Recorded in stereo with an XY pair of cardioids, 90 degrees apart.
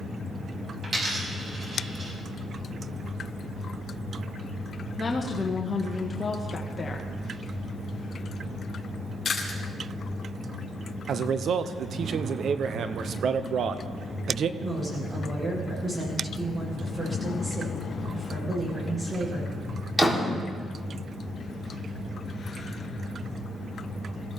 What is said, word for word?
That must have been one hundred twelve back there. As a result, the teachings of Abraham were spread abroad. J- Mosen, a lawyer, represented to be one of the first in the city, a firm believer in slavery.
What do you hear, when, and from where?
0.8 s a dropped coin: 40° right, 6 m
5.0 s a woman speaking: 35° left, 1.5 m
9.2 s chewing: 50° left, 4.5 m
11.1 s a man speaking: 65° right, 0.8 m
14.6 s a woman speaking: 30° right, 8 m
20.0 s a door slam: 15° right, 3.5 m